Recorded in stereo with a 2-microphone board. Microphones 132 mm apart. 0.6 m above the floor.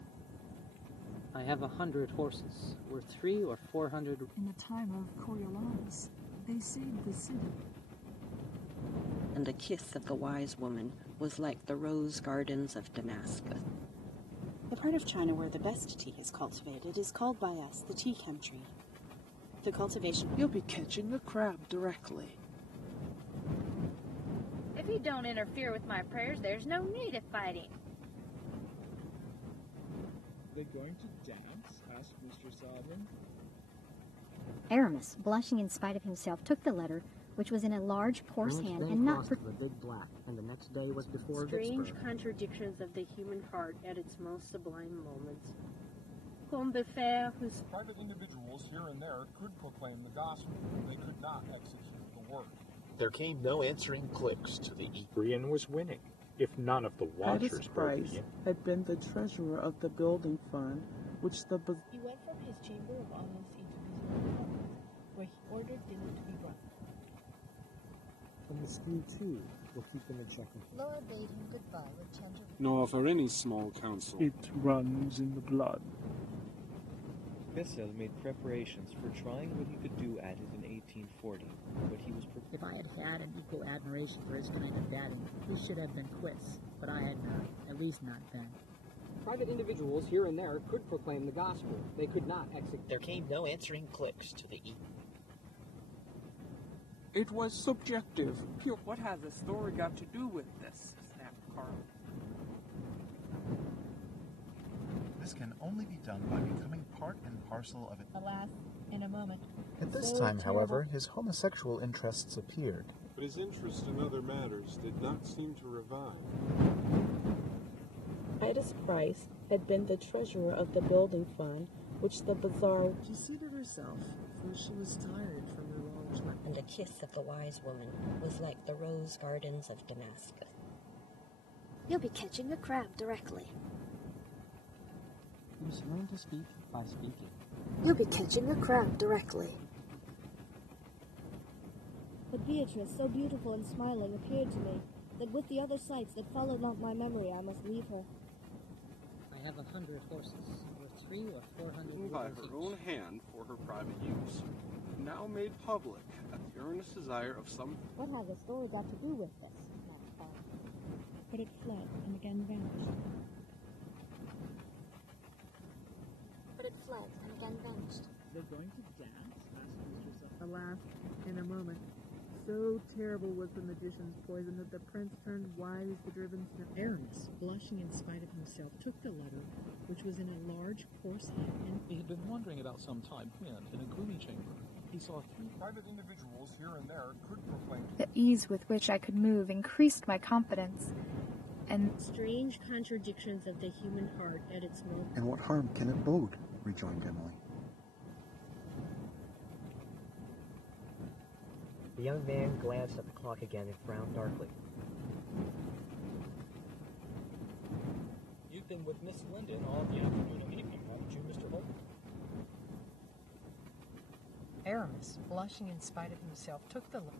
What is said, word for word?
I have a hundred horses, worth three or four hundred... In the time of Coriolanus, they saved the city. And the kiss of the wise woman was like the rose gardens of Damascus. The part of China where the best tea is cultivated is called by us the tea country. The cultivation... You'll be catching a crab directly. If you don't interfere with my prayers, there's no need of fighting. They're going to dance? Asked Mister Sovereign. Aramis, blushing in spite of himself, took the letter, which was in a large, coarse hand, and not for the big black, and the next day was before Strange Vicksburg. Contradictions of the human heart at its most sublime moments. Combeferre, whose private individuals here and there could proclaim the gospel, they could not execute the work. There came no answering clicks to the E. Brienne was winning, if none of the Watchers broke in. Had been the treasurer of the building fund, which the... He went from his chamber of honors into his own apartment, where he ordered dinner to be brought. And the school, too, will keep in a check. Laura bade him goodbye with tender... Nor for any small council. It runs in the blood. Bessel made preparations for trying what he could do at it in eighteen forty, but he was... If I had had an equal admiration for his kind of daddy, we should have been quits, but I had not, at least not then. Private individuals here and there could proclaim the gospel. They could not execute... There came no answering clicks to the E. It was subjective. Pure. What has the story got to do with this? Snapped Carl. This can only be done by becoming part and parcel of it. Alas, in a moment. At this so time, terrible. However, his homosexual interests appeared. But his interest in other matters did not seem to revive. Titus Price had been the treasurer of the building fund, which the bazaar... She seated herself, for she was tired from her long trip. And the kiss of the wise woman was like the rose gardens of Damascus. You'll be catching a crab directly. You must learn to speak by speaking. You'll be catching a crab directly. But Beatrice, so beautiful and smiling, appeared to me, that with the other sights that followed not my memory, I must leave her. I have a hundred horses, or three or four hundred by her own hand for her private use, now made public at the earnest desire of some... What has the story got to do with this? But it fled and again vanished. But it fled and again vanished. They're going to dance? Asked Mister Alas, in a moment. So terrible was the magician's poison that the prince turned white as the driven snow. Aramis, blushing in spite of himself, took the letter, which was in a large, coarse hand, and... He had been wondering about some time when, in a gloomy chamber, he saw three private individuals here and there could proclaim... The ease with which I could move increased my confidence, and... Strange contradictions of the human heart at its most... And what harm can it bode? Rejoined Emily. The young man glanced at the clock again and frowned darkly. You've been with Miss Linden all the afternoon and evening, haven't you, Mister Holt? Aramis, blushing in spite of himself, took the...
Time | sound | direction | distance
1.3 | a man speaking | 40° left (ahead or behind) | ?
4.4 | a woman speaking | 20° left (ahead or behind) | ?
9.3 | a woman speaking | centre (ahead or behind) | ?
14.7 | a woman speaking | 45° right (ahead or behind) | ?
20.4 | a woman speaking | 5° left (ahead or behind) | ?
24.8 | a woman speaking | 15° left (ahead or behind) | ?
30.5 | a woman speaking | 55° left (ahead or behind) | ?
34.7 | a woman speaking | 5° right (ahead or behind) | ?
38.4 | a man speaking | 35° left (ahead or behind) | ?
41.3 | a woman speaking | 10° left (ahead or behind) | ?
47.7 | a man speaking | 40° right (ahead or behind) | ?
53.0 | a man speaking | 40° left (ahead or behind) | ?
55.2 | a man speaking | 10° left (ahead or behind) | ?
57.2 | a woman speaking | 30° left (ahead or behind) | ?
61.9 | a woman speaking | 65° right (ahead or behind) | ?
68.5 | a man speaking | 25° left (ahead or behind) | ?
70.7 | a woman speaking | 35° right (ahead or behind) | ?
72.6 | a man speaking | 50° right (ahead or behind) | ?
74.2 | a woman speaking | 10° right (ahead or behind) | ?
77.5 | a man speaking | 10° right (ahead or behind) | ?
82.5 | a man speaking | 30° right (ahead or behind) | ?
89.3 | a man speaking | 60° left (ahead or behind) | ?
92.9 | a man speaking | 60° left (ahead or behind) | ?
97.2 | a woman speaking | 30° left (ahead or behind) | ?
98.9 | a woman speaking | 15° right (ahead or behind) | ?
105.2 | a man speaking | 5° right (ahead or behind) | ?
108.1 | a woman speaking | 50° right (ahead or behind) | ?
109.8 | a man speaking | 35° left (ahead or behind) | ?
113.2 | a man speaking | 50° right (ahead or behind) | ?
118.4 | a woman speaking | 65° left (ahead or behind) | ?
123.0 | a woman speaking | 35° right (ahead or behind) | ?
126.5 | a woman speaking | 65° left (ahead or behind) | ?
131.9 | a woman speaking | centre (ahead or behind) | ?
135.6 | a man speaking | 40° left (ahead or behind) | ?
137.8 | a woman speaking | 25° right (ahead or behind) | ?
142.3 | a woman speaking | 65° left (ahead or behind) | ?
149.3 | a man speaking | 40° left (ahead or behind) | ?
151.8 | a man speaking | 10° left (ahead or behind) | ?
158.0 | a woman speaking | 30° right (ahead or behind) | ?
161.3 | a woman speaking | 80° left | ?
166.6 | a woman speaking | 30° right (ahead or behind) | ?
168.3 | a woman speaking | 75° left (ahead or behind) | ?
170.4 | a woman speaking | 20° left (ahead or behind) | ?
176.8 | a woman speaking | 85° left | ?
181.9 | a man speaking | 10° left (ahead or behind) | ?
185.6 | a man speaking | 30° right (ahead or behind) | ?
188.0 | a woman speaking | 15° left (ahead or behind) | ?
192.0 | a woman speaking | 65° left (ahead or behind) | ?
195.2 | a man speaking | 25° right (ahead or behind) | ?
202.0 | a man speaking | 10° right (ahead or behind) | ?
208.5 | a man speaking | 65° left (ahead or behind) | ?
214.7 | a woman speaking | centre (ahead or behind) | ?